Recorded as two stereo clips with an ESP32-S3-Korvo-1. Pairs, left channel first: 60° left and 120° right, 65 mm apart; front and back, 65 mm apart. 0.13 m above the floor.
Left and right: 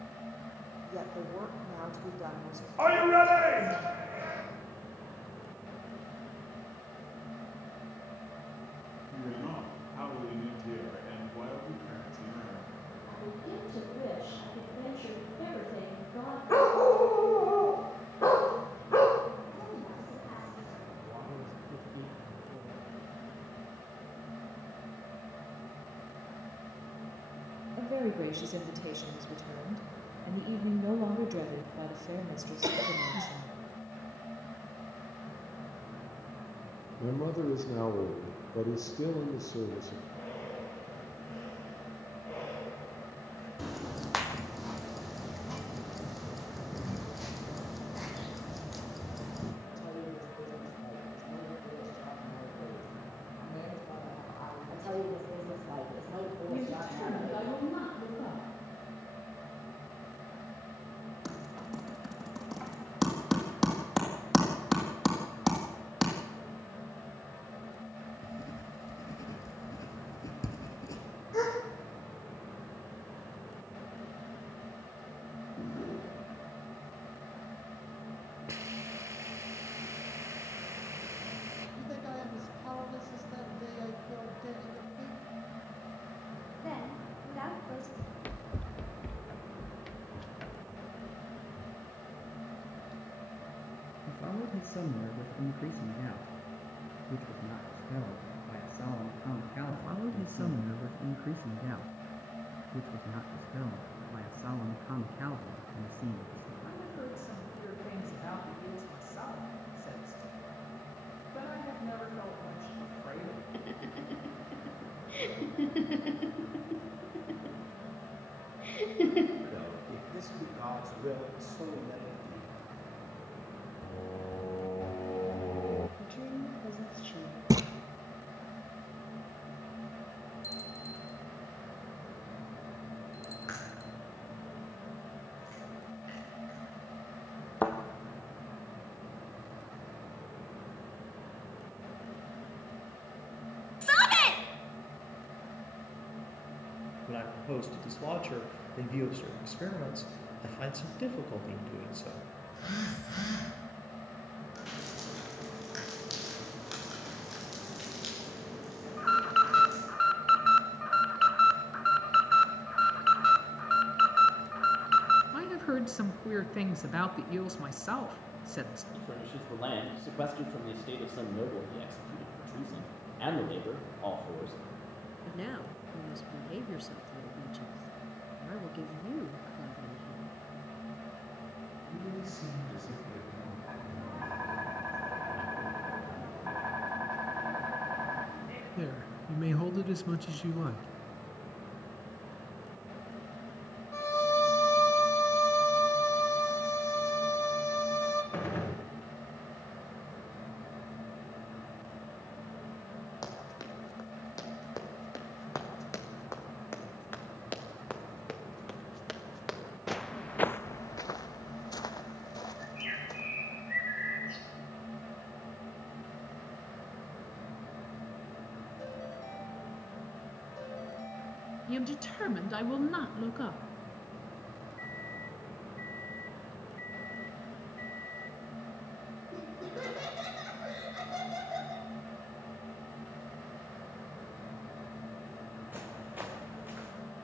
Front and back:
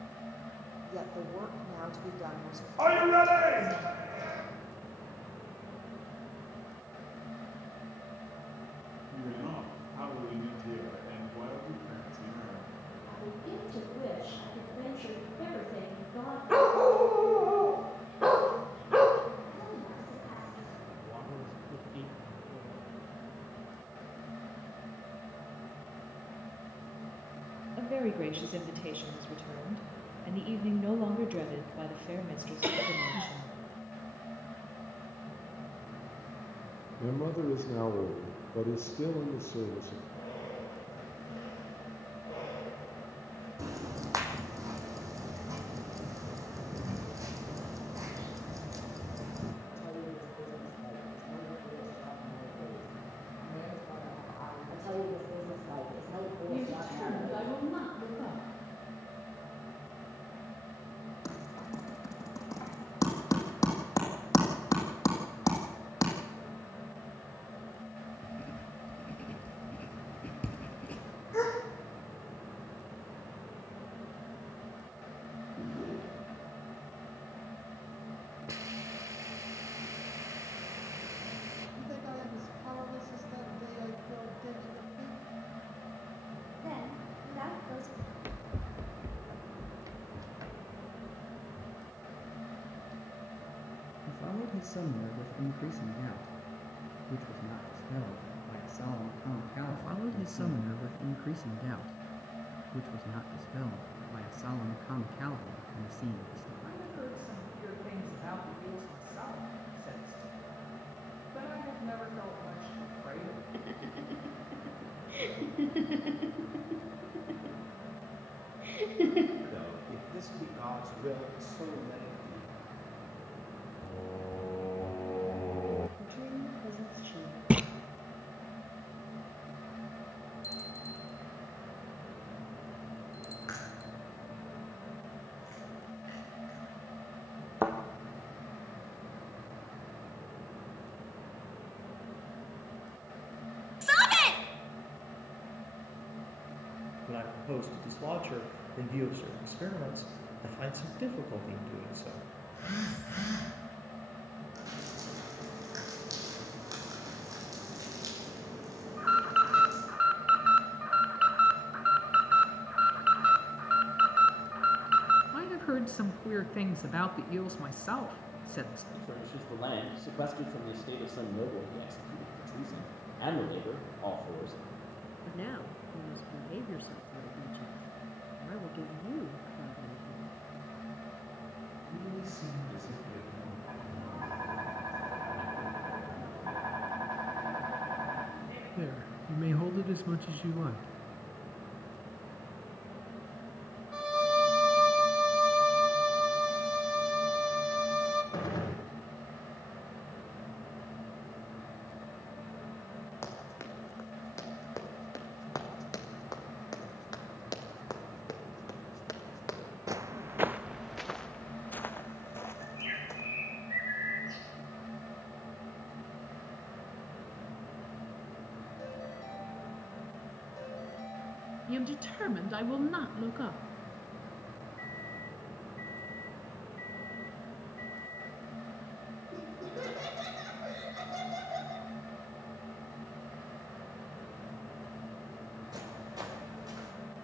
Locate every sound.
0.9 s a woman speaking: 160° right, 4.5 m
2.8 s a shout: straight behind, 7 m
9.1 s a man speaking: 155° left, 6 m
13.1 s a woman speaking: 40° left, 8 m
16.5 s a dog barking: 100° left, 5.5 m
19.4 s a woman speaking: 30° left, 10 m
21.0 s a man speaking: 110° right, 3.5 m
27.8 s a woman speaking: 115° right, 3 m
32.6 s laughter: 120° right, 3 m
37.0 s a man speaking: 45° left, 2.5 m
40.1 s breathing: 15° left, 7 m
43.6 s ticking: 150° left, 3 m
49.6 s a woman speaking: 50° left, 6 m
54.7 s a woman speaking: 165° right, 8 m
56.5 s a woman speaking: 80° left, 6.5 m
61.2 s typing on a keyboard: 25° right, 4 m
68.2 s writing: 65° left, 3 m
71.3 s a gasp: 45° left, 5.5 m
75.6 s a drawer: 85° left, 8.5 m
78.5 s a hiss: 155° right, 1.4 m
81.8 s a man speaking: 150° left, 5 m
86.6 s a woman speaking: 140° left, 7 m
88.0 s running footsteps: 115° left, 1.1 m; by 93.6 s 160° left, 6 m
94.1 s a man speaking: 15° left, 2.5 m
99.7 s a man speaking: 100° right, 1.2 m
106.6 s a woman speaking: 110° left, 8 m
113.5 s laughter: 125° left, 3.5 m
119.4 s a man speaking: 150° right, 7 m
123.8 s singing: 45° left, 1.3 m
126.0 s a woman speaking: 130° left, 3.5 m
127.5 s a splash: 110° right, 0.9 m
130.4 s a bell: 30° left, 2 m
133.5 s a crack: 35° left, 9 m
137.6 s a thud: 125° left, 2.5 m
143.8 s a shout: 105° left, 1.4 m
147.1 s a man speaking: 130° left, 3 m
152.5 s a phone buzzing: 55° left, 8 m
154.6 s dripping: 155° left, 7.5 m
159.0 s an alarm: 145° left, 1.8 m
165.3 s a woman speaking: 50° right, 1.3 m
168.9 s a man speaking: 5° right, 4.5 m
175.2 s a woman speaking: 35° right, 1.5 m
181.8 s a man speaking: 150° left, 10 m
183.7 s tapping: straight behind, 7.5 m
188.8 s a man speaking: 150° left, 1.1 m
193.9 s a violin: 105° left, 2 m
198.3 s a gunshot: 10° left, 6.5 m
203.2 s running footsteps: 50° left, 4 m; by 209.6 s 30° right, 3.5 m
209.9 s footsteps: 155° left, 0.6 m; by 213.3 s 45° left, 1.6 m
212.6 s a bird: 170° left, 9 m
218.8 s a ringtone: 30° left, 4.5 m
221.7 s a woman speaking: 130° left, 1.4 m
224.8 s a microwave: 20° left, 1.7 m
229.3 s laughter: 160° left, 7 m
235.7 s footsteps: straight behind, 7 m